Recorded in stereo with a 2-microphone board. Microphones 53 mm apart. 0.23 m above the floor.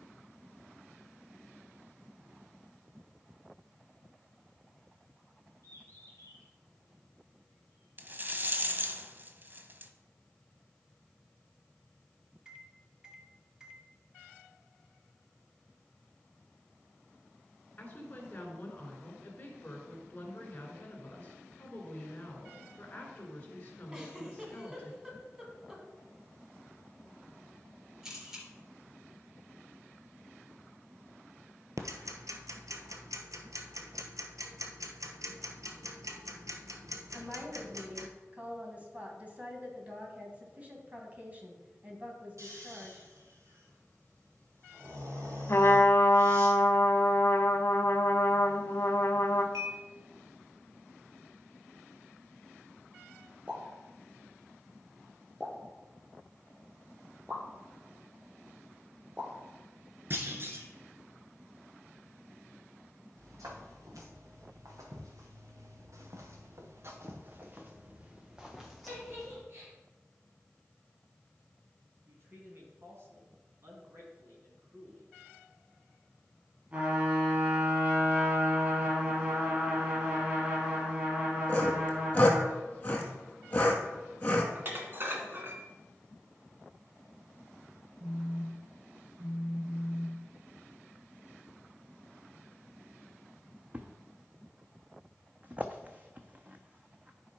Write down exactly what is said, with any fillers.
As we went down one aisle, a big bird went blundering out ahead of us, probably an owl, for afterwards we stumbled on a skeleton. A minor breeder, called on the spot, decided that the dog had sufficient provocation, and Buck was discharged. You treated me falsely, ungratefully, and cruelly.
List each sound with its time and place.
5.6 s a bird: 75° right (ahead or behind), 4.5 m
8.0 s a rattle: 40° right (ahead or behind), 0.8 m
12.4 s a microwave: 15° right (ahead or behind), 0.9 m
17.8 s a woman speaking: 25° left (ahead or behind), 3 m
23.9 s a giggle: 15° right (ahead or behind), 2.0 m
28.0 s a camera shutter: 15° right (ahead or behind), 3.5 m
31.8 s ticking: 90° right, 0.8 m
37.1 s a woman speaking: 30° right (ahead or behind), 1.9 m
42.4 s snoring: 70° right (ahead or behind), 2 m
45.5 s a trumpet: 50° left (ahead or behind), 0.8 m
49.5 s dishes clattering: 70° right (ahead or behind), 3.5 m
53.5 s a pop: 25° right (ahead or behind), 5 m
60.1 s a clunk: 45° right (ahead or behind), 1.7 m
63.1 s footsteps: 90° right, 4 m; by 69.5 s 10° left (ahead or behind), 2 m
68.9 s a giggle: 45° right (ahead or behind), 4.5 m
72.1 s a man speaking: 50° right (ahead or behind), 3 m
76.7 s a trumpet: 30° right (ahead or behind), 4.5 m
81.5 s sawing: 25° left (ahead or behind), 1.4 m
84.5 s dishes clattering: 45° right (ahead or behind), 1.6 m
88.0 s a phone buzzing: 25° right (ahead or behind), 1.1 m
93.7 s a thud: 25° right (ahead or behind), 0.9 m